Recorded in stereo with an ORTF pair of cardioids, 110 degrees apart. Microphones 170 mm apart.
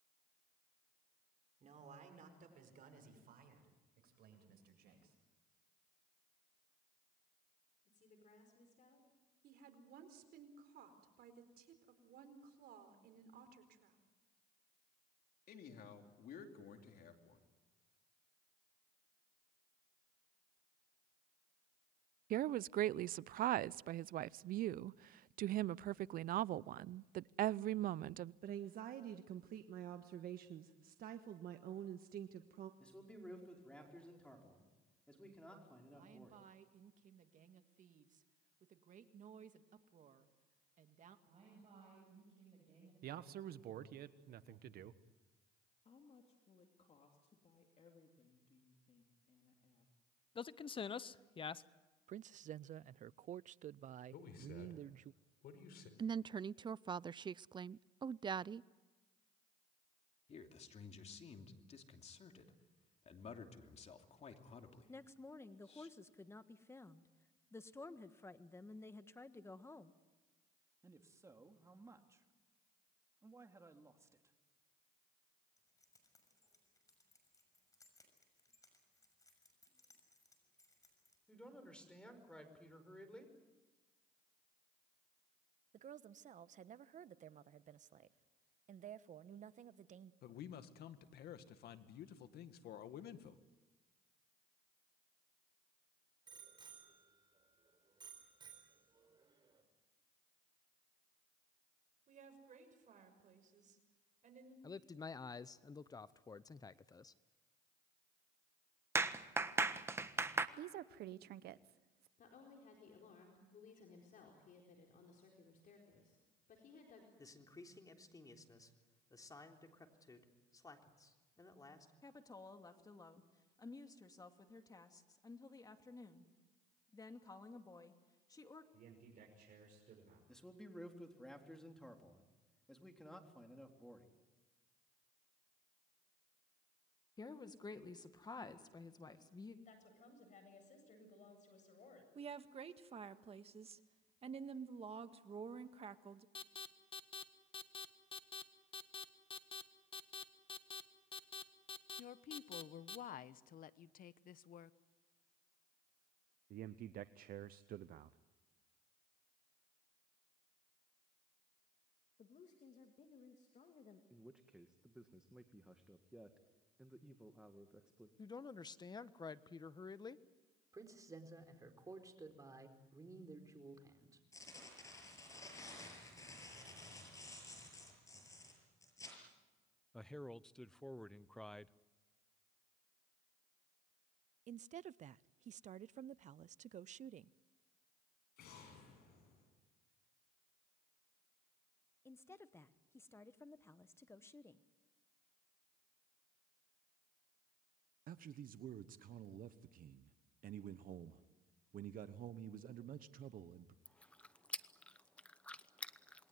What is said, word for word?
No, I knocked up his gun as he fired, explained Mister Jenks. See the grass missed out? He had once been caught by the tip of one claw in an otter trap. Anyhow, we're going to have one. Pierre was greatly surprised by his wife's view, to him a perfectly novel one, that every moment of... But anxiety to complete my observations stifled my own instinctive prompt. This will be roofed with rafters and tarpaulin, as we cannot find enough board. By and by, in came the gang of thieves, with a great noise and uproar, and down by and by, in came the gang of... The officer was bored. He had nothing to do. How much will it cost to buy everything, do you think? Anna asked. Does it concern us? He asked. Princess Zenza and her court stood by, bringing their jewels. What do you say? And then turning to her father, she exclaimed, "Oh, Daddy." Here the stranger seemed disconcerted, and muttered to himself quite audibly. Next morning, the horses could not be found. The storm had frightened them, and they had tried to go home. And if so, how much? And why had I lost it? You don't understand, cried Peter hurriedly. The girls themselves had never heard that their mother had been a slave, and therefore knew nothing of the danger. But we must come to Paris to find beautiful things for our womenfolk. We have great fireplaces, and in the... I lifted my eyes and looked off towards Saint Agatha's. These are pretty trinkets. Not only had he alarmed Louisa himself, he admitted, on the circular staircase, but he had done... This increasing abstemiousness, the sign of decrepitude, slackens, and at last... Capitola, left alone, amused herself with her tasks until the afternoon. Then, calling a boy, she ordered... The empty deck chairs stood about. This will be roofed with rafters and tarpaulin, as we cannot find enough boarding. Pierre was greatly surprised by his wife's view. That's what comes of having a sister who belongs to a sorority. We have great fireplaces, and in them the logs roar and crackled. Your people were wise to let you take this work. The empty deck chairs stood about. The blueskins are bigger and stronger than... In which case, the business might be hushed up yet. In the evil hour of exploit. You don't understand, cried Peter hurriedly. Princess Zenza and her court stood by, wringing their jeweled hands. A herald stood forward and cried. Instead of that, he started from the palace to go shooting. Instead of that, he started from the palace to go shooting. After these words, Connell left the king, and he went home. When he got home, he was under much trouble and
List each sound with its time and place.
1.6 s a man speaking: 45° right, 5.5 m; by 5.2 s 70° right, 9.5 m
7.8 s a woman speaking: 45° left, 5.5 m
9.4 s a woman speaking: 70° right, 4.5 m
15.5 s a man speaking: 60° left, 4 m
22.3 s a woman speaking: 60° right, 0.5 m
28.4 s a woman speaking: 65° right, 1.4 m
32.8 s a man speaking: 5° left, 5 m
35.9 s a woman speaking: 50° right, 2 m
41.3 s a woman speaking: 35° right, 9 m
43.0 s a man speaking: 65° right, 1.4 m
45.9 s a woman speaking: 40° left, 3 m
50.4 s a man speaking: 30° left, 0.9 m
52.1 s a man speaking: 50° right, 0.5 m
54.1 s a man speaking: 70° left, 5 m
56.0 s a woman speaking: 25° right, 0.5 m
60.3 s a man speaking: 40° left, 3 m
64.9 s a woman speaking: 15° left, 1.4 m
70.8 s a man speaking: 20° right, 2.5 m
75.6 s keys jangling: 20° left, 6.5 m
81.3 s a man speaking: 5° left, 5.5 m
85.7 s a woman speaking: 50° right, 1.1 m
90.2 s a man speaking: 70° left, 1.9 m
96.3 s a bicycle bell: 30° right, 4 m
102.1 s a woman speaking: 50° right, 6.5 m
104.6 s a man speaking: 20° left, 0.7 m
109.0 s a clap: 15° right, 1.3 m
110.6 s a woman speaking: 70° right, 1.1 m
112.2 s a woman speaking: 55° left, 4.5 m
117.2 s a man speaking: 20° left, 3.5 m
122.0 s a woman speaking: 20° left, 2.5 m
128.7 s a man speaking: 55° right, 6 m
130.3 s a man speaking: 5° left, 3.5 m
137.2 s a woman speaking: 25° left, 1.7 m
139.7 s a woman speaking: 45° left, 8.5 m
142.2 s a woman speaking: 35° right, 1.7 m
146.3 s an alarm: 30° left, 1.5 m
152.0 s a woman speaking: 55° left, 1.1 m
156.5 s a man speaking: 60° right, 0.7 m
162.2 s a woman speaking: 45° left, 2.5 m
164.1 s a man speaking: 5° right, 1.8 m
168.2 s a man speaking: 25° left, 1.0 m
170.7 s a man speaking: 20° right, 4 m
174.3 s tearing paper: 20° left, 7.5 m
179.9 s a man speaking: 5° left, 0.7 m
184.5 s a woman speaking: 45° right, 0.6 m
188.4 s an explosion: 70° left, 8.5 m
192.1 s a woman speaking: 15° left, 1.3 m
198.1 s a man speaking: 55° right, 1.1 m
203.8 s chewing: 5° left, 0.9 m